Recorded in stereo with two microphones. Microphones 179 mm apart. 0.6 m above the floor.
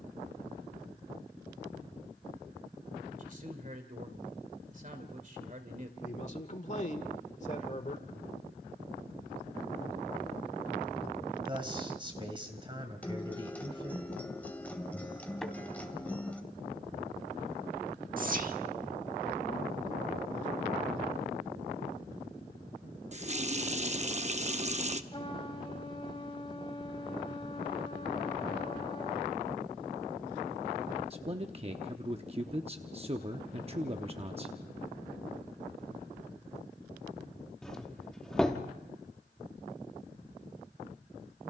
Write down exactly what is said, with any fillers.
She soon heard a door, the sound of which she hardly knew. "We mustn't complain," said Herbert. Thus, space and time appear to be infinite. Splendid cake covered with cupids, silver, and true lovers' knots.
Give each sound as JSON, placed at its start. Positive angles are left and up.
{"t": 3.2, "sound": "a man speaking", "side_deg": -50, "distance_m": 2.5}
{"t": 6.0, "sound": "a man speaking", "side_deg": 40, "distance_m": 1.7}
{"t": 11.5, "sound": "a man speaking", "side_deg": -25, "distance_m": 3.0}
{"t": 13.0, "sound": "a guitar", "side_deg": 10, "distance_m": 1.9}
{"t": 15.4, "sound": "a thud", "side_deg": 5, "distance_m": 1.5}
{"t": 18.2, "sound": "whispering", "side_deg": -50, "distance_m": 1.3}
{"t": 23.1, "sound": "a running tap", "side_deg": -40, "distance_m": 0.6}
{"t": 25.1, "sound": "a trumpet", "side_deg": 30, "distance_m": 1.8}
{"t": 31.1, "sound": "a man speaking", "side_deg": -35, "distance_m": 0.8}
{"t": 37.6, "sound": "a doorbell", "side_deg": 5, "distance_m": 1.1}